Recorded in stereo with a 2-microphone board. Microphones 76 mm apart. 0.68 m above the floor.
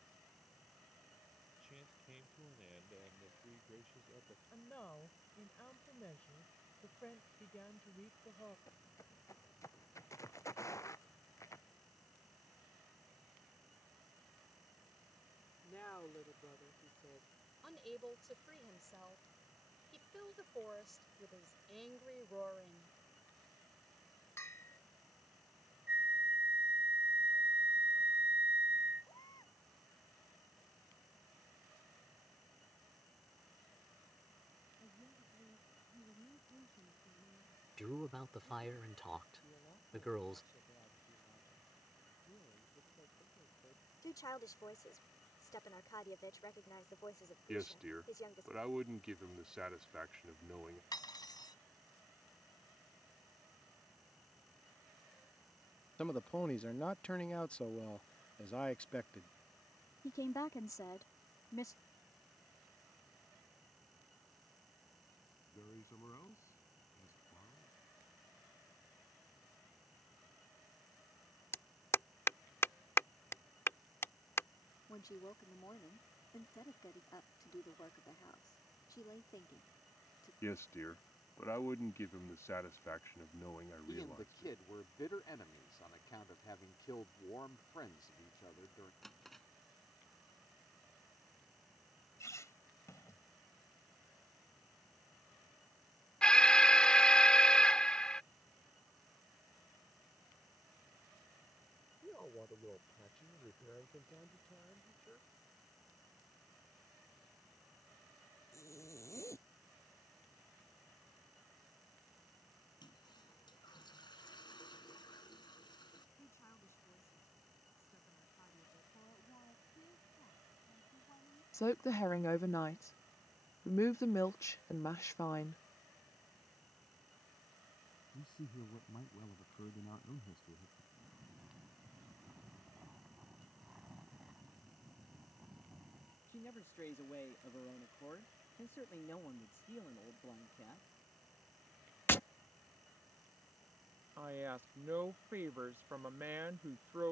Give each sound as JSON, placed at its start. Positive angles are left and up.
{"t": 1.5, "sound": "a man speaking", "side_deg": -5}
{"t": 4.5, "sound": "a woman speaking", "side_deg": 20}
{"t": 8.7, "sound": "footsteps", "side_deg": 40}
{"t": 15.6, "sound": "a woman speaking", "side_deg": 20}
{"t": 17.6, "sound": "a woman speaking", "side_deg": 0}
{"t": 24.4, "sound": "a bell", "side_deg": 30}
{"t": 25.9, "sound": "a flute", "side_deg": -20}
{"t": 29.1, "sound": "a baby crying", "side_deg": 55}
{"t": 34.8, "sound": "a woman speaking", "side_deg": 15}
{"t": 37.8, "sound": "a man speaking", "side_deg": 0}
{"t": 39.4, "sound": "a man speaking", "side_deg": 50}
{"t": 44.0, "sound": "a woman speaking", "side_deg": 50}
{"t": 47.5, "sound": "a man speaking", "side_deg": -10}
{"t": 50.9, "sound": "cutlery clinking", "side_deg": 60}
{"t": 56.0, "sound": "a man speaking", "side_deg": 15}
{"t": 60.0, "sound": "a woman speaking", "side_deg": 45}
{"t": 65.5, "sound": "a man speaking", "side_deg": 40}
{"t": 71.5, "sound": "a clap", "side_deg": 35}
{"t": 74.9, "sound": "a woman speaking", "side_deg": 50}
{"t": 80.4, "sound": "a man speaking", "side_deg": 35}
{"t": 83.9, "sound": "a man speaking", "side_deg": 55}
{"t": 89.0, "sound": "a drawer", "side_deg": 5}
{"t": 92.2, "sound": "a squeak", "side_deg": 40}
{"t": 96.2, "sound": "an alarm", "side_deg": 10}
{"t": 102.0, "sound": "a man speaking", "side_deg": 10}
{"t": 108.5, "sound": "a zipper", "side_deg": 40}
{"t": 112.8, "sound": "a toilet flushing", "side_deg": 70}
{"t": 116.2, "sound": "a woman speaking", "side_deg": 35}
{"t": 118.9, "sound": "a woman speaking", "side_deg": 65}
{"t": 121.5, "sound": "a woman speaking", "side_deg": 40}
{"t": 128.1, "sound": "a man speaking", "side_deg": 80}
{"t": 130.9, "sound": "snoring", "side_deg": -5}
{"t": 136.3, "sound": "a man speaking", "side_deg": 30}
{"t": 142.1, "sound": "tapping", "side_deg": 25}
{"t": 144.2, "sound": "a woman speaking", "side_deg": -25}